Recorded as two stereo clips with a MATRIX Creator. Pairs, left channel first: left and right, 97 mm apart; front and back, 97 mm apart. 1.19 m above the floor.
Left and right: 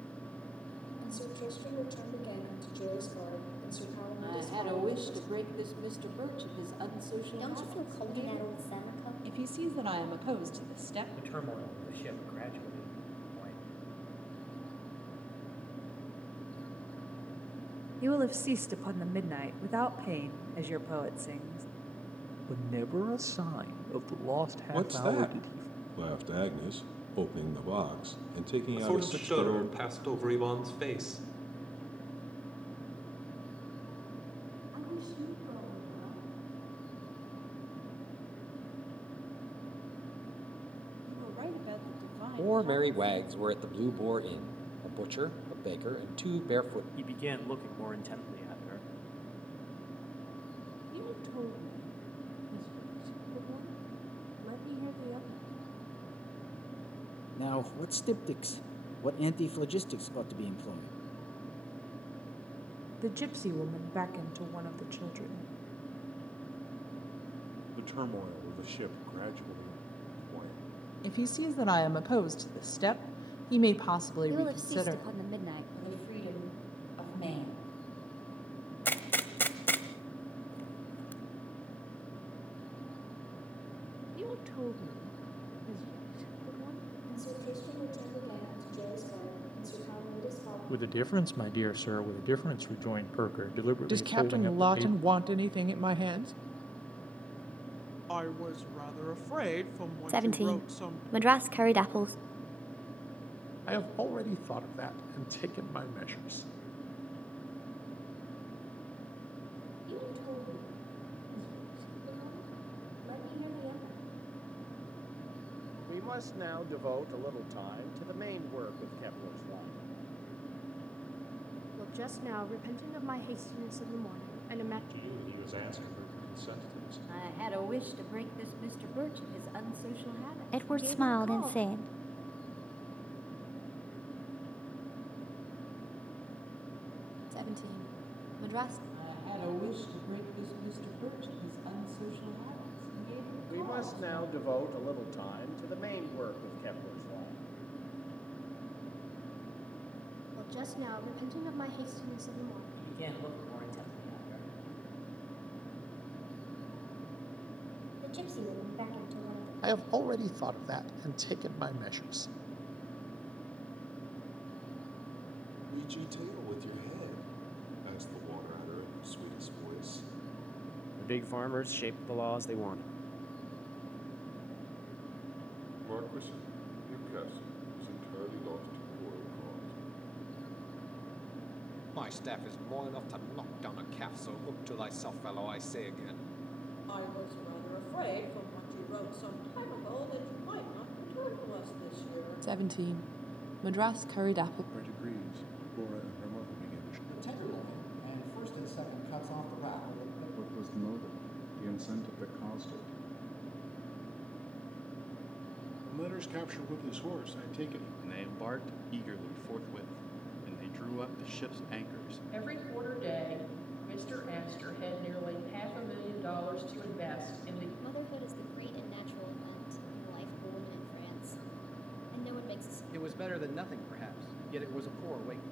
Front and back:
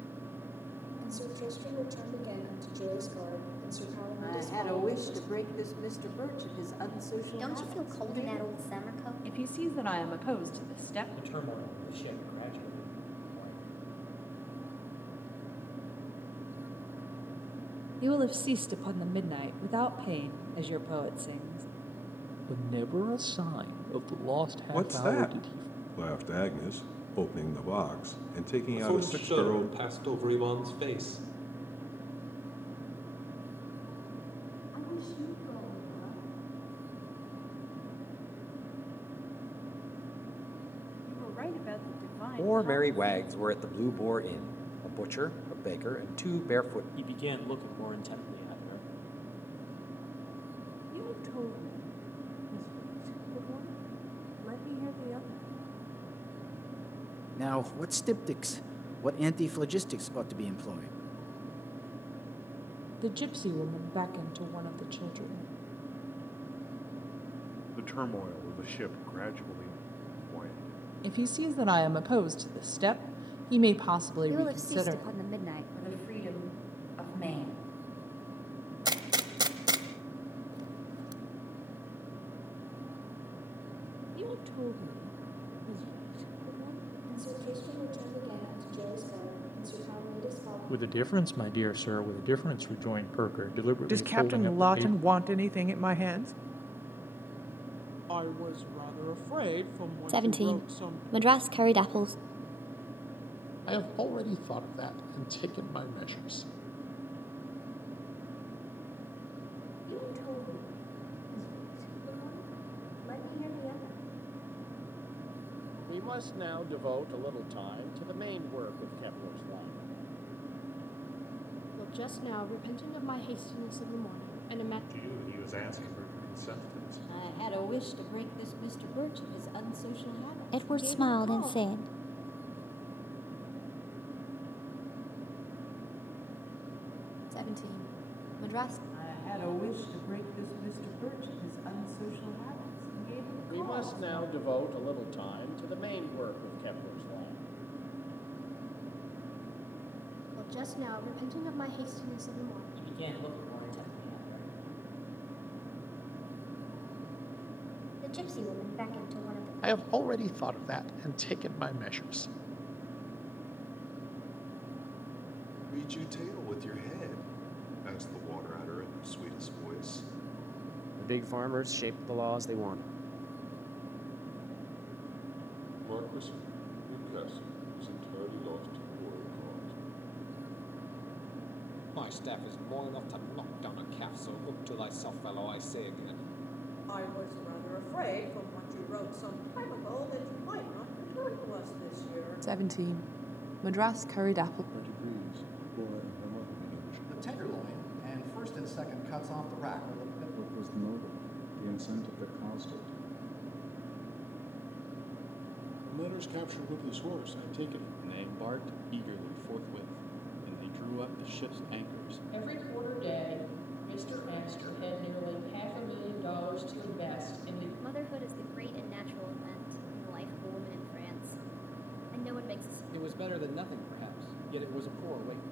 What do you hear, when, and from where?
1.0 s a woman speaking: 130° left, 6 m
4.2 s a woman speaking: 55° right, 4 m
7.4 s a woman speaking: 85° left, 3.5 m
9.2 s a woman speaking: 75° right, 2.5 m
11.2 s a man speaking: 20° left, 5.5 m
18.0 s a woman speaking: 155° right, 1.4 m
22.5 s a man speaking: 145° right, 0.7 m
24.7 s a man speaking: 65° right, 1.2 m
28.8 s a man speaking: 175° right, 3.5 m
34.7 s a woman speaking: 45° right, 9.5 m
41.1 s a woman speaking: 70° right, 3 m
42.4 s a man speaking: 60° right, 1.2 m
47.0 s a man speaking: 20° left, 1.9 m
50.9 s a woman speaking: 120° right, 2.5 m
57.4 s a man speaking: 90° left, 0.6 m
63.0 s a woman speaking: 150° right, 1.9 m
67.8 s a man speaking: 75° right, 1.7 m
71.0 s a woman speaking: 135° left, 0.9 m
74.3 s a woman speaking: 130° right, 0.9 m
75.7 s a woman speaking: 75° left, 5.5 m
78.8 s a gunshot: 155° left, 1.4 m
84.2 s a woman speaking: 170° right, 1.1 m
87.1 s a woman speaking: 140° left, 5.5 m
90.7 s a man speaking: 45° left, 1.0 m
93.9 s a woman speaking: 115° right, 0.9 m
98.1 s a woman speaking: 175° right, 1.1 m
100.1 s a woman speaking: 160° right, 0.6 m
103.7 s a man speaking: 25° left, 1.0 m
109.9 s a woman speaking: 60° right, 5.5 m
115.9 s a man speaking: 145° right, 0.6 m
121.8 s a woman speaking: 25° right, 1.4 m
124.9 s a man speaking: 60° right, 4 m
127.1 s a woman speaking: 15° right, 3 m
130.5 s a woman speaking: 20° left, 0.7 m
137.3 s a woman speaking: 45° right, 2.5 m
138.9 s a woman speaking: 65° right, 9.5 m
143.5 s a man speaking: 35° left, 2 m
150.3 s a woman speaking: 135° right, 3 m
152.8 s a man speaking: 25° left, 8 m
158.0 s a woman speaking: 85° right, 6 m
159.6 s a man speaking: 75° right, 0.7 m
165.7 s a man speaking: 80° right, 4 m
171.0 s a man speaking: 145° left, 0.5 m
175.8 s a man speaking: 160° right, 4 m
181.9 s a man speaking: 5° left, 1.9 m
186.9 s a woman speaking: 60° left, 5.5 m
192.4 s a woman speaking: 125° right, 0.6 m
194.7 s a man speaking: 175° right, 1.7 m
197.1 s a man speaking: 85° left, 6.5 m
200.4 s a man speaking: 165° right, 1.6 m
205.8 s a man speaking: 170° right, 2.5 m
208.0 s a man speaking: 175° left, 1.4 m
212.3 s a woman speaking: 15° left, 7 m
217.8 s a woman speaking: 105° left, 2 m
222.9 s a man speaking: 170° right, 1.9 m